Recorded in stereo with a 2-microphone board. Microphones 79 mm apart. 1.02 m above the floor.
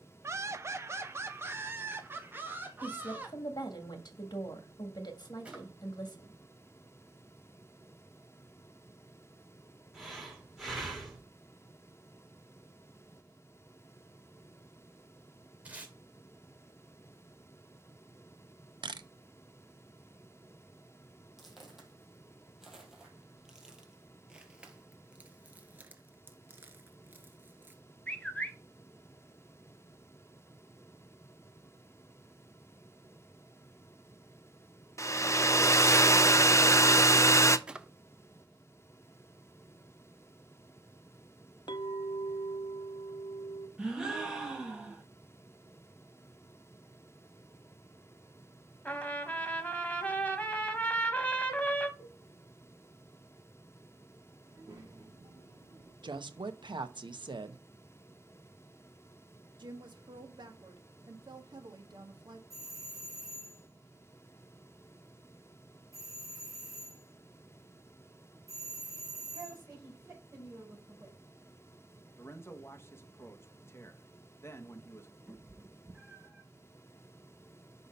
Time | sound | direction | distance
0.2 | laughter | 35° right (ahead or behind) | 0.8 m
2.8 | a woman speaking | 65° left (ahead or behind) | 1.7 m
5.5 | a drawer | 15° right (ahead or behind) | 2.5 m
9.9 | breathing | centre (ahead or behind) | 4 m
15.7 | tape being pulled | 20° right (ahead or behind) | 2.5 m
18.8 | a camera shutter | 80° right | 0.5 m
21.4 | footsteps | centre (ahead or behind) | 3 m
28.1 | a bird | 15° left (ahead or behind) | 1.2 m
35.0 | a hair dryer | 40° left (ahead or behind) | 0.5 m
37.7 | a drawer | 15° right (ahead or behind) | 0.6 m
41.7 | a clink | 85° left | 0.7 m
43.8 | a gasp | 10° right (ahead or behind) | 1.7 m
48.9 | a trumpet | 20° left (ahead or behind) | 1.1 m
52.0 | a cowbell | 25° right (ahead or behind) | 4 m
54.5 | a child speaking | 60° right (ahead or behind) | 1.9 m
56.0 | a woman speaking | 80° right | 0.8 m
59.6 | a woman speaking | 70° right (ahead or behind) | 1.4 m
62.5 | a doorbell | 45° right (ahead or behind) | 4 m
69.3 | a woman speaking | 40° right (ahead or behind) | 4.5 m
72.2 | a man speaking | 35° left (ahead or behind) | 1.1 m
75.3 | a cat meowing | 15° right (ahead or behind) | 4.5 m